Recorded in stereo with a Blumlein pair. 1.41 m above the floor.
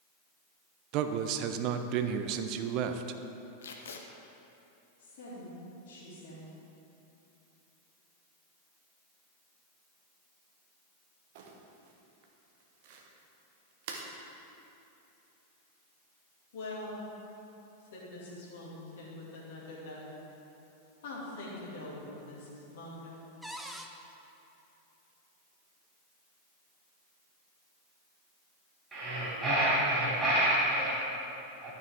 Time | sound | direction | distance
0.9 | a man speaking | 40° right | 0.6 m
3.6 | tape being pulled | 65° left | 0.8 m
5.0 | a woman speaking | 50° left | 3 m
11.3 | crumpling | 50° right | 1.1 m
16.5 | a woman speaking | 55° left | 2.5 m
23.4 | a cupboard door | straight ahead | 0.7 m
28.9 | breathing | 15° right | 3 m